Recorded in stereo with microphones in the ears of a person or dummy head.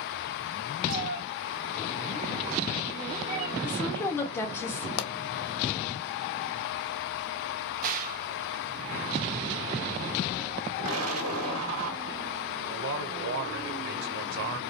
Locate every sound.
0.9 s a cat meowing: 50° right (ahead or behind), 0.8 m; by 3.5 s 40° right (ahead or behind), 1.8 m
3.6 s a woman speaking: 15° left (ahead or behind), 1.7 m
5.0 s a pop: 80° left, 0.8 m
7.8 s a gunshot: 45° right (ahead or behind), 0.9 m
10.8 s an explosion: 85° right, 1.9 m
12.7 s a man speaking: 60° right (ahead or behind), 1.0 m